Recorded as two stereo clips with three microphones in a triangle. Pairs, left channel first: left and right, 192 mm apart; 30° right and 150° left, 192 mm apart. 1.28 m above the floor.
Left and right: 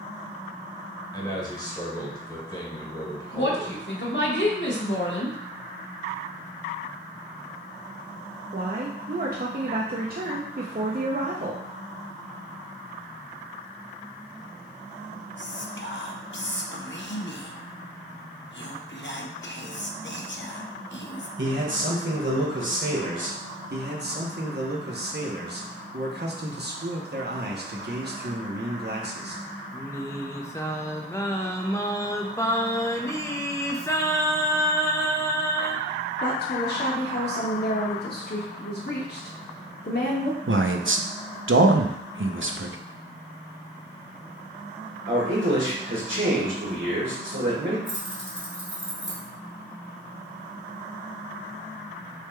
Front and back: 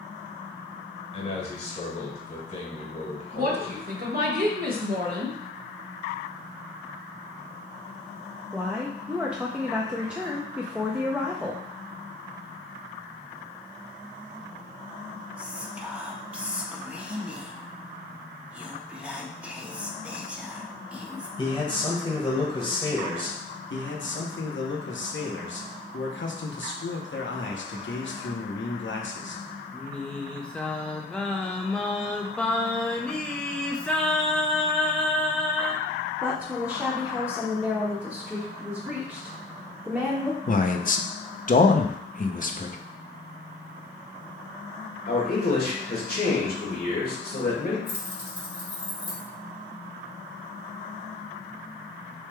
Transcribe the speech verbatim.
And as he struggled, the thing in robe... What do you think of my gig, Miss Moreland? Why, you are talking about the return before the arrival. Stop screaming. Your blood tastes bitter. He had something the look of sailors. He had something the look of sailors who are accustomed to screw up their eyes to gaze through marine glasses. Nisa Gama Panisa. But when the shabby house on the narrow little street was reached, the man looked... Why, it's dawn, he whispered. Our English has changed over the years so that many...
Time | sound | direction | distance
1.1 | a man speaking | 20° left | 1.3 m
3.3 | a woman speaking | 110° left | 1.2 m
8.5 | a woman speaking | 125° right | 0.5 m
15.4 | whispering | 70° left | 0.7 m
21.4 | a man speaking | 95° right | 1.5 m
23.7 | a man speaking | 55° right | 0.9 m
29.7 | singing | 45° left | 0.5 m
36.2 | a woman speaking | 70° left | 0.7 m
40.5 | a man speaking | 80° right | 0.6 m
45.1 | a man speaking | 70° right | 1.8 m
47.9 | keys jangling | 95° right | 1.9 m